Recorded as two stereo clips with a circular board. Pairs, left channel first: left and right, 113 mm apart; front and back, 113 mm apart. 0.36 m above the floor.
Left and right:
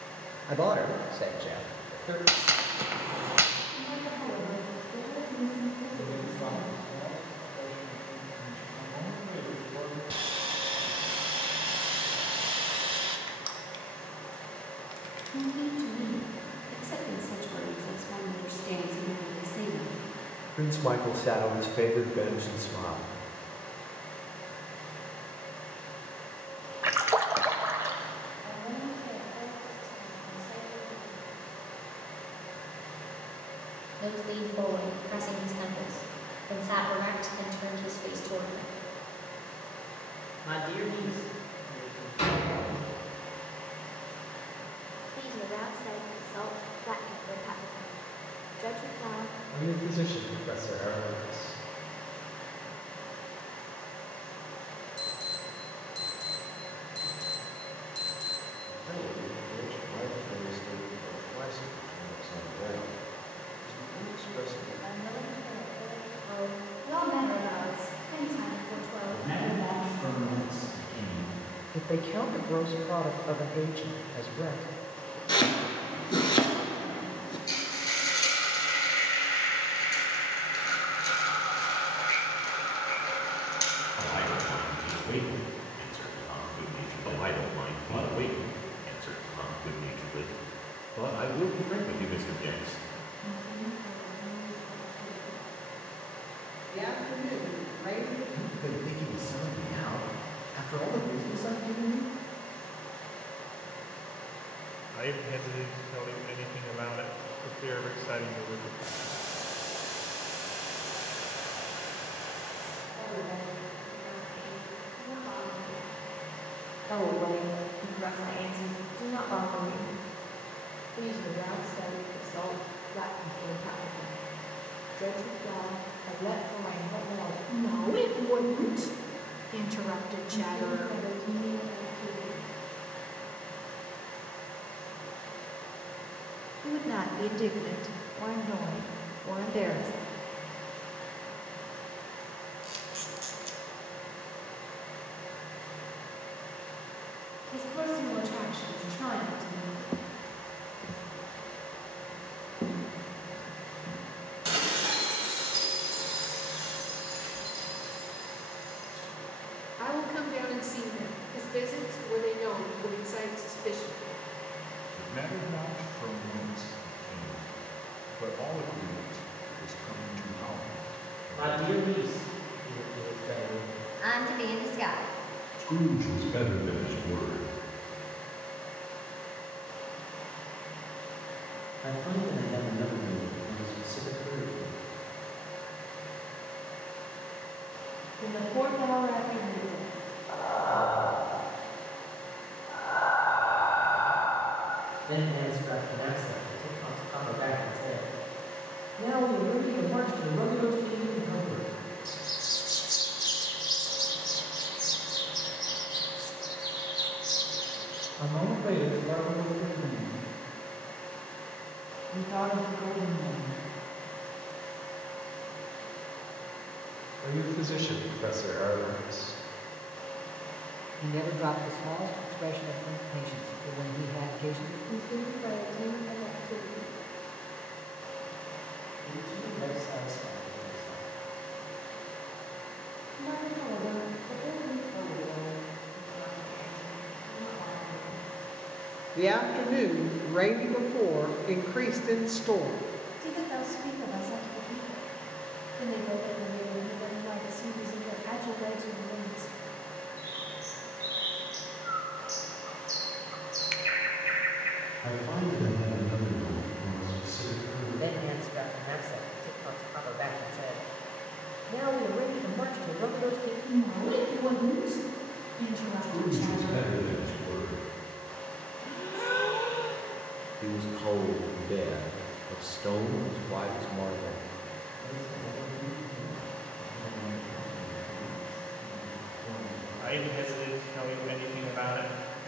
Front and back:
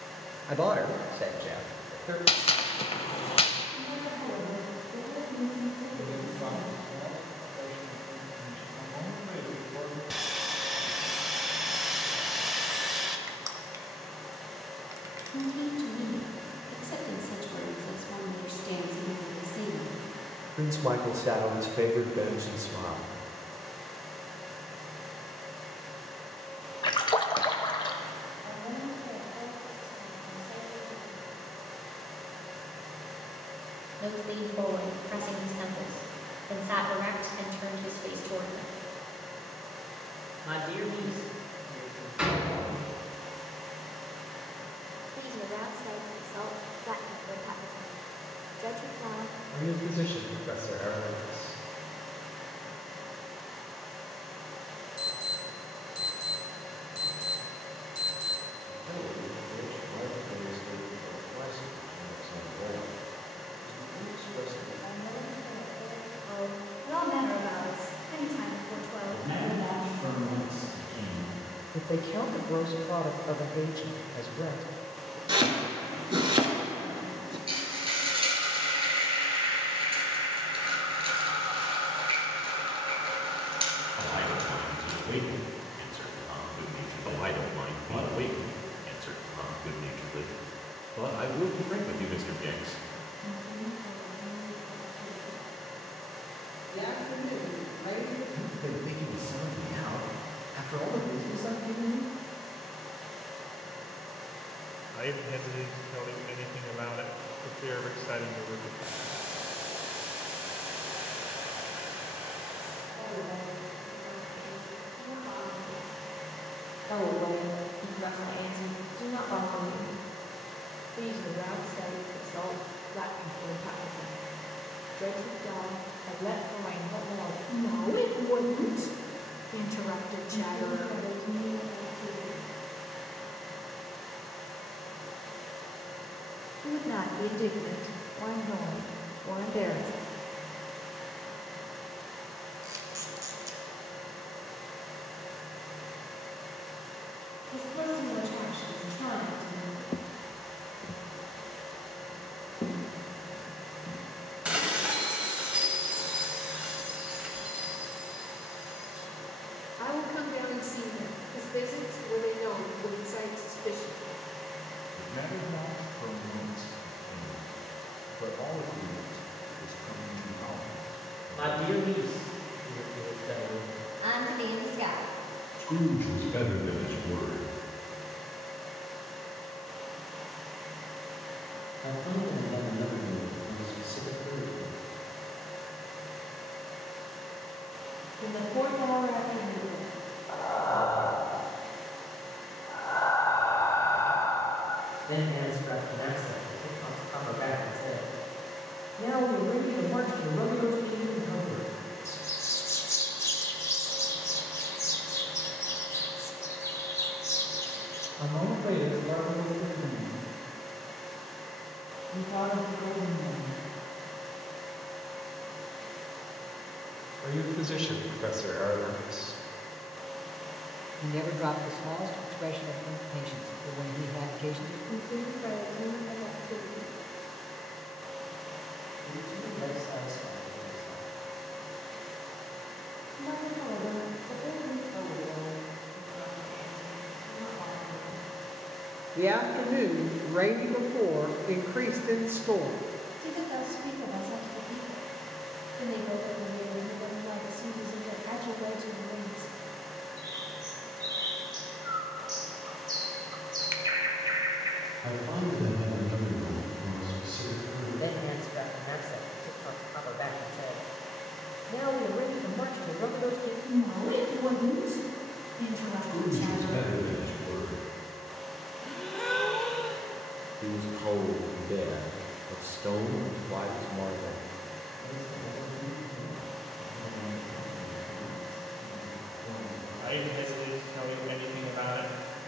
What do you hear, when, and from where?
0.5 s a man speaking: 95° right, 0.9 m; by 2.2 s 125° right, 1.5 m
2.3 s a gunshot: 25° right, 0.6 m
3.8 s a woman speaking: 175° left, 3.5 m
5.9 s a man speaking: 125° left, 1.8 m
8.8 s a man speaking: 100° right, 1.8 m
10.1 s sawing: 95° right, 0.7 m
13.3 s crushing: 120° right, 0.9 m
15.3 s a woman speaking: 25° left, 2 m
20.6 s a man speaking: 145° left, 1.1 m
26.8 s a splash: 30° right, 0.6 m
28.4 s a woman speaking: 140° right, 2.5 m
34.0 s a woman speaking: 120° right, 1.8 m
40.4 s a man speaking: 125° left, 1.4 m
42.2 s a door slam: 100° left, 3 m
45.2 s a woman speaking: 150° left, 0.9 m
49.5 s a man speaking: 60° left, 1.2 m
55.0 s an alarm: 45° right, 3.5 m
58.7 s a man speaking: 175° left, 2.0 m
64.8 s a woman speaking: 5° right, 1.8 m
66.3 s a woman speaking: 80° right, 1.3 m
69.1 s a man speaking: 165° right, 2.5 m
71.7 s a woman speaking: 20° left, 1.0 m
75.3 s chopping: 135° left, 1.1 m
77.5 s frying: 145° left, 1.6 m
84.0 s a man speaking: 135° left, 2.5 m
87.0 s a man speaking: 95° left, 1.0 m
93.2 s a woman speaking: 160° right, 3 m
96.7 s a woman speaking: 20° right, 3 m
98.3 s a man speaking: 140° left, 1.5 m
104.9 s a man speaking: 50° left, 0.8 m
108.8 s boiling: 110° left, 3 m
113.0 s a woman speaking: 155° right, 2.5 m
116.9 s a woman speaking: 25° left, 1.9 m
121.0 s a woman speaking: 75° left, 1.0 m
127.5 s a woman speaking: 10° right, 0.9 m
130.3 s a woman speaking: 50° right, 3 m
136.6 s a woman speaking: 5° left, 0.8 m
142.6 s a camera shutter: 120° right, 0.9 m
147.5 s a woman speaking: 5° left, 3 m
149.9 s footsteps: 5° right, 0.6 m; by 154.6 s 40° right, 3.5 m
154.4 s dishes clattering: 105° right, 1.4 m
159.8 s a woman speaking: 10° left, 0.9 m
165.0 s a man speaking: 10° left, 1.2 m
171.3 s a man speaking: 75° right, 1.5 m
174.0 s a woman speaking: 175° left, 1.9 m
175.6 s a man speaking: 50° left, 1.5 m
181.8 s a man speaking: 20° left, 4 m
188.2 s a woman speaking: 25° left, 1.7 m
190.3 s breathing: 45° left, 0.5 m
195.1 s a man speaking: 55° right, 2.5 m
202.1 s a bird: 55° left, 0.8 m
208.2 s a man speaking: 150° right, 1.5 m
212.1 s a woman speaking: straight ahead, 2 m
217.2 s a man speaking: 100° right, 1.2 m
221.0 s a man speaking: 110° right, 0.9 m
224.9 s a woman speaking: 50° left, 1.5 m
229.0 s a man speaking: 45° left, 2.5 m
233.2 s a woman speaking: 55° right, 1.9 m
234.9 s a woman speaking: 90° left, 2.5 m
239.2 s a woman speaking: 170° left, 0.8 m
243.2 s a woman speaking: 155° right, 2 m
250.2 s a bird: 140° right, 1.3 m
253.7 s a finger snap: 165° right, 0.6 m
255.0 s a man speaking: 150° left, 2.5 m
258.0 s a man speaking: 45° right, 1.2 m
263.6 s a woman speaking: 120° right, 3 m
266.0 s a man speaking: 45° left, 2 m
268.8 s a gasp: 80° left, 0.7 m
270.6 s a man speaking: 160° right, 1.1 m
275.0 s a man speaking: 15° left, 3.5 m
280.0 s a man speaking: 155° right, 1.8 m